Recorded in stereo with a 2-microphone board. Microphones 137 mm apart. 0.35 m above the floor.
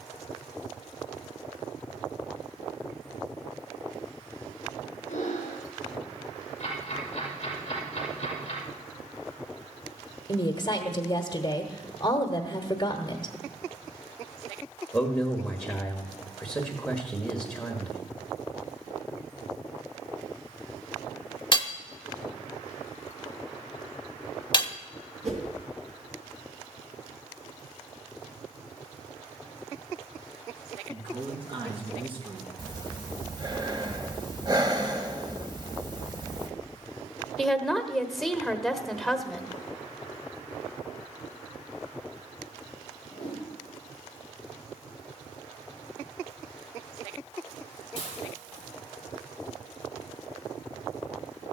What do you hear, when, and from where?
5.1 s breathing: 65° left (ahead or behind), 4.5 m
6.6 s ticking: 50° left (ahead or behind), 6.5 m
10.3 s a woman speaking: 35° left (ahead or behind), 1.1 m
14.9 s a man speaking: 5° left (ahead or behind), 1.5 m
21.5 s hammering: 35° left (ahead or behind), 0.8 m
25.2 s a whoosh: 65° right (ahead or behind), 3 m
30.9 s a man speaking: 45° right (ahead or behind), 3.5 m
32.6 s breathing: 35° right (ahead or behind), 1.4 m
37.4 s a woman speaking: centre (ahead or behind), 1.1 m
43.1 s a whoosh: 10° left (ahead or behind), 5.5 m
48.0 s dishes clattering: 50° left (ahead or behind), 7 m